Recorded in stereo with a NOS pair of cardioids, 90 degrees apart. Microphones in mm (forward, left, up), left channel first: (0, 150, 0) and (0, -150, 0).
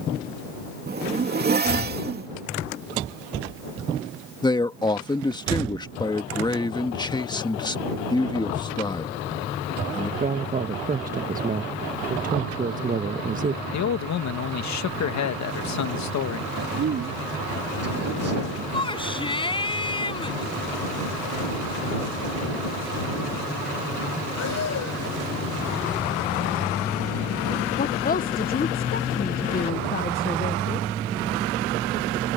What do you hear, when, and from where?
0.9 s a zipper: 30° right
4.4 s a man speaking: 15° left
10.2 s a woman speaking: 25° right
13.7 s a man speaking: 60° left
16.6 s a man speaking: 50° right
18.7 s a shout: 15° left
24.3 s breathing: 55° left
27.8 s a woman speaking: 30° left